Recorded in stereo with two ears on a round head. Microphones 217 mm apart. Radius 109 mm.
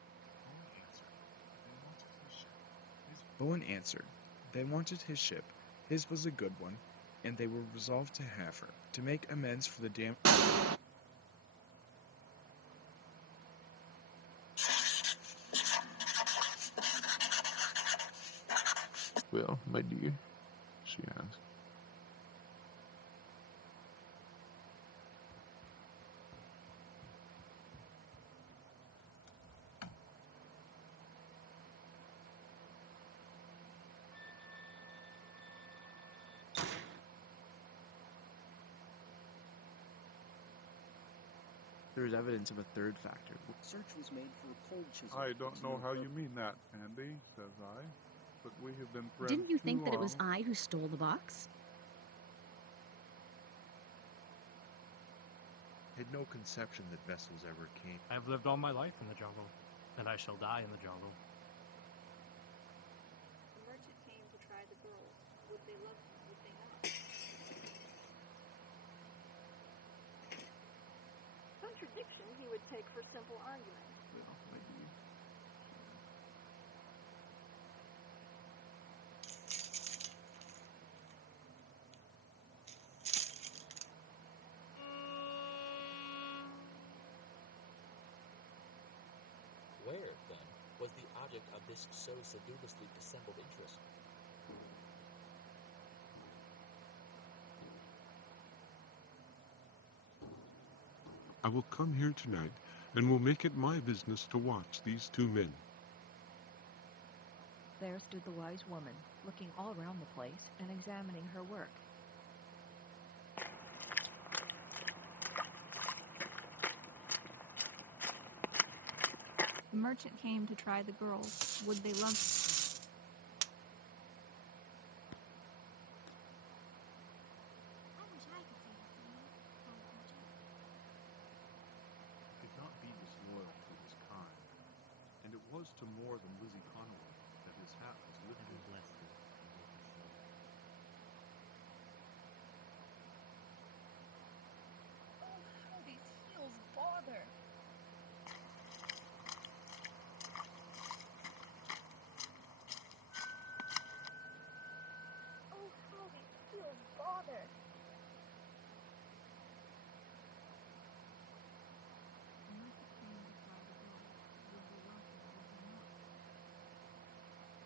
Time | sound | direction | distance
0.4 | a man speaking | 70° left (ahead or behind) | ?
3.4 | a man speaking | 40° left (ahead or behind) | ?
10.2 | a gunshot | 60° right (ahead or behind) | ?
14.6 | writing | 60° left (ahead or behind) | ?
19.3 | a man speaking | 20° left (ahead or behind) | ?
25.3 | running footsteps | 5° left (ahead or behind) | ?
28.9 | a sliding door | 75° left (ahead or behind) | ?
34.1 | a flute | 5° left (ahead or behind) | ?
36.5 | a gunshot | 45° right (ahead or behind) | ?
42.0 | a man speaking | 50° left (ahead or behind) | ?
43.6 | a man speaking | 40° left (ahead or behind) | ?
45.1 | a man speaking | 5° left (ahead or behind) | ?
49.2 | a woman speaking | 45° right (ahead or behind) | ?
56.0 | a man speaking | 45° left (ahead or behind) | ?
58.1 | a man speaking | 70° left (ahead or behind) | ?
63.5 | a woman speaking | 35° right (ahead or behind) | ?
66.8 | breaking glass | 40° left (ahead or behind) | ?
71.6 | a woman speaking | 5° left (ahead or behind) | ?
74.1 | a man speaking | 85° left | ?
79.2 | keys jangling | 25° right (ahead or behind) | ?
84.8 | a violin | 65° left (ahead or behind) | ?
89.8 | a man speaking | 25° left (ahead or behind) | ?
94.5 | tapping | 70° left (ahead or behind) | ?
101.4 | a man speaking | 60° left (ahead or behind) | ?
107.8 | a woman speaking | 5° left (ahead or behind) | ?
113.4 | a splash | 5° left (ahead or behind) | ?
119.7 | a woman speaking | 70° right (ahead or behind) | ?
121.2 | tape being pulled | 65° right (ahead or behind) | ?
125.1 | an explosion | 85° left | ?
128.0 | a woman speaking | 50° right (ahead or behind) | ?
132.3 | a man speaking | 65° left (ahead or behind) | ?
138.4 | a man speaking | 30° right (ahead or behind) | ?
145.2 | a woman speaking | 35° right (ahead or behind) | ?
148.3 | a splash | 90° left | ?
153.1 | a flute | 10° left (ahead or behind) | ?
155.5 | a woman speaking | 10° right (ahead or behind) | ?
162.5 | a woman speaking | 60° left (ahead or behind) | ?